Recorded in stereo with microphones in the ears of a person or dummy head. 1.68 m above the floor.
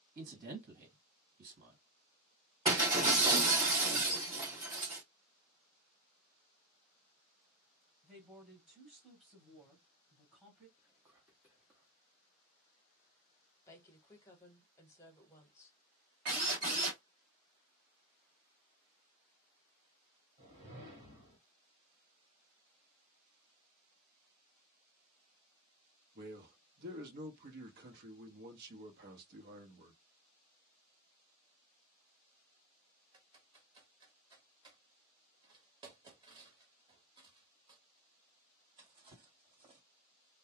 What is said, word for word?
Incidentally, he smiled. They boarded two sloops of war, the Compet. Bake in a quick oven and serve at once. Well, there is no prettier country when once you are past the ironwork.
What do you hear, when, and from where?
0.1 s a man speaking: 50° right (ahead or behind), 1.5 m
2.6 s breaking glass: 15° right (ahead or behind), 0.8 m
8.0 s a woman speaking: centre (ahead or behind), 0.8 m
10.8 s whispering: 5° right (ahead or behind), 0.5 m
13.7 s a woman speaking: 15° left (ahead or behind), 1.0 m
16.2 s a drill: 20° right (ahead or behind), 1.0 m
20.4 s a whoosh: 30° right (ahead or behind), 1.0 m
26.1 s a man speaking: 55° right (ahead or behind), 0.8 m
33.1 s typing on a keyboard: 30° right (ahead or behind), 1.0 m
38.8 s a drawer: 35° right (ahead or behind), 1.7 m